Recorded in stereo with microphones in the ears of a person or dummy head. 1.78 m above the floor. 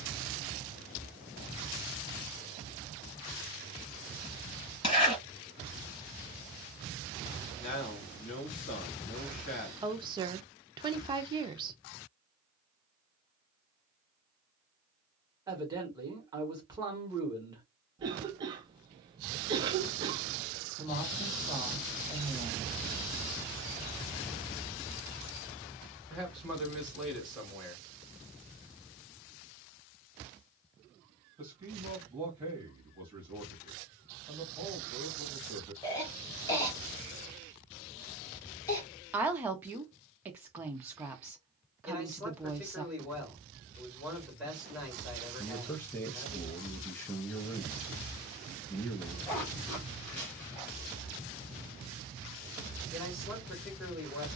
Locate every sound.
4.8 s a zipper: 25° left (ahead or behind), 3 m
7.6 s a man speaking: 40° left (ahead or behind), 1.5 m
9.8 s a woman speaking: 25° right (ahead or behind), 0.6 m
15.5 s a man speaking: 20° right (ahead or behind), 1.5 m
18.0 s a cough: 25° right (ahead or behind), 0.5 m
20.8 s a woman speaking: 25° right (ahead or behind), 1.7 m
26.1 s a man speaking: 5° right (ahead or behind), 1.9 m
31.4 s a man speaking: 15° right (ahead or behind), 2 m
35.8 s a cough: 15° left (ahead or behind), 1.9 m
39.1 s a woman speaking: 10° right (ahead or behind), 0.7 m
41.9 s a man speaking: centre (ahead or behind), 2.5 m
45.4 s a man speaking: 5° left (ahead or behind), 0.6 m
49.3 s a zipper: centre (ahead or behind), 3 m
52.9 s a man speaking: centre (ahead or behind), 2.5 m